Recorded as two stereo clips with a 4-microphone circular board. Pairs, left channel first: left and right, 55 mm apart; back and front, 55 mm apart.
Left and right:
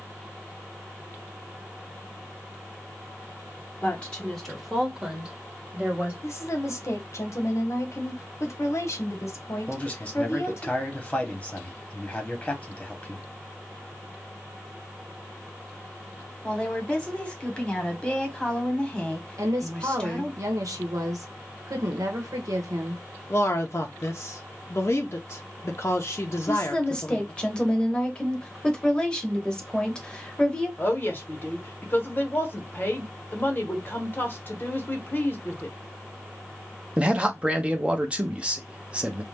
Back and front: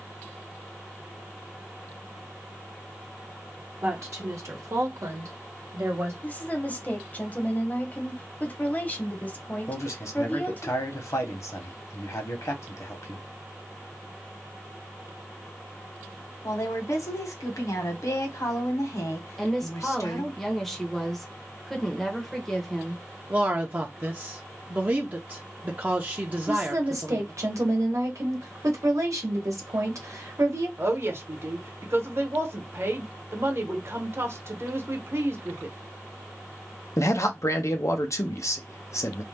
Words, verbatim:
But to Mister Falkland there was... This is a mistake, gentlemen, and I can, with relation to this point... Soldiers must never get tired of fighting, Sonny, and you have your captain to help you. While they were busily scooping out a big hollow in the hay, and Miss Polly, young as she was, couldn't never forgive him. Laura thought this, believed it, because she desired to. This is a mistake, gentlemen, and I can, with relation to this point, review... Oh, yes, we do, because if they wasn't paid, the money would come to us to do as we pleased with it. And had hot brandy and water, too, you see, said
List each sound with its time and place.
3.8 s a woman speaking: 30° left, 0.9 m; by 6.1 s 30° right, 1.4 m
6.2 s a woman speaking: 120° left, 0.7 m
9.7 s a man speaking: 160° left, 1.0 m
16.4 s a woman speaking: 165° left, 1.1 m
19.4 s a woman speaking: 95° right, 0.9 m
23.3 s a man speaking: 55° left, 0.5 m
26.5 s a woman speaking: 15° left, 0.9 m
30.8 s a woman speaking: 40° left, 1.0 m
37.0 s a man speaking: 160° right, 0.6 m